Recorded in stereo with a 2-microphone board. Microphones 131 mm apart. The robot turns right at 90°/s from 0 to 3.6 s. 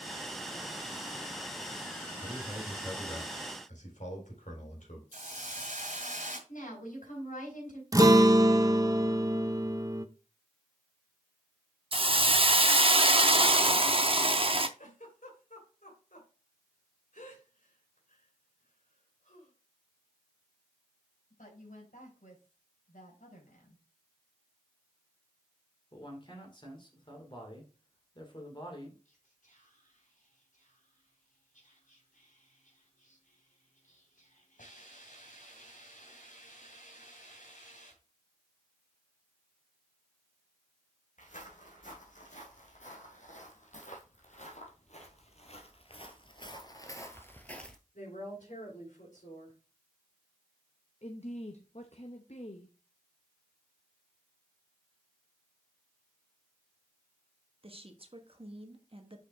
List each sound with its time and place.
2.2 s a man speaking: 50° right, 3.5 m; by 5.0 s 75° left, 3.5 m
5.1 s a hiss: 75° right (ahead or behind), 1.8 m
6.5 s a woman speaking: 85° left, 4.5 m
7.9 s a guitar: 25° right (ahead or behind), 0.6 m
11.9 s a hiss: 45° right (ahead or behind), 0.6 m
14.8 s a giggle: 85° left, 2 m
21.3 s a woman speaking: 80° left, 3.5 m
25.9 s a man speaking: 40° left (ahead or behind), 2.5 m
29.1 s whispering: 75° left (ahead or behind), 2.5 m
34.6 s a hiss: 80° left, 2.5 m
41.2 s footsteps: 75° left (ahead or behind), 3.5 m; by 47.8 s 5° left (ahead or behind), 1.2 m
48.0 s a woman speaking: 75° left (ahead or behind), 3.5 m
51.0 s a woman speaking: 55° left (ahead or behind), 0.9 m
57.6 s a woman speaking: 45° right (ahead or behind), 1.3 m